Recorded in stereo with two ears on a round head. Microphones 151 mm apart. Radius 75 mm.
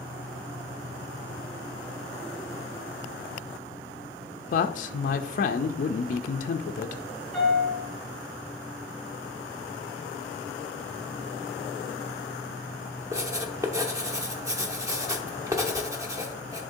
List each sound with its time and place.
4.5 s a man speaking: 50° left (ahead or behind), 0.5 m
7.3 s a piano: centre (ahead or behind), 2.5 m
13.1 s writing: 20° right (ahead or behind), 0.9 m